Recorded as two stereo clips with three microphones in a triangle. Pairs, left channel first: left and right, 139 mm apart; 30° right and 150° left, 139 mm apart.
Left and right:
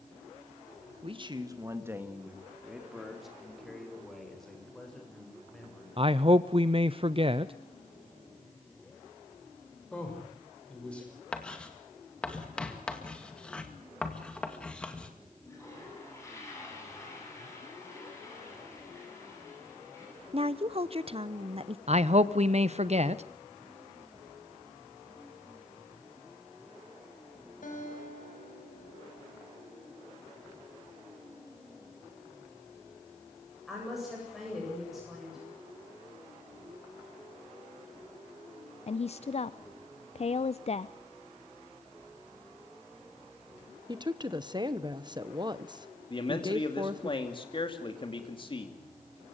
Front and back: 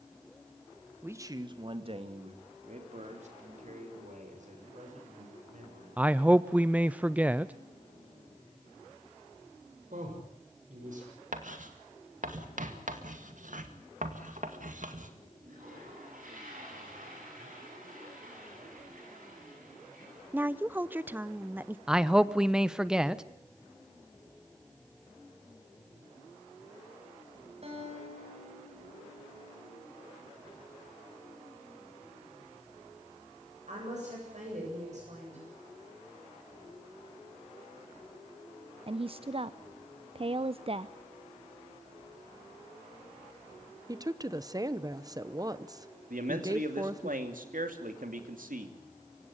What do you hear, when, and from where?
1.0 s a man speaking: 135° right, 1.4 m; by 5.9 s 175° left, 8 m
6.0 s a man speaking: 130° right, 0.6 m
9.9 s a man speaking: 170° left, 6 m
11.3 s writing: 170° left, 2 m
15.4 s a toilet flushing: 160° left, 9.5 m
20.3 s a woman speaking: 135° right, 0.8 m
21.9 s a man speaking: 125° right, 0.9 m
27.6 s a guitar: 110° left, 8 m
33.7 s a woman speaking: straight behind, 8.5 m
38.9 s a woman speaking: 115° left, 0.5 m
43.9 s a woman speaking: 145° right, 1.1 m
46.1 s a man speaking: 140° left, 2.5 m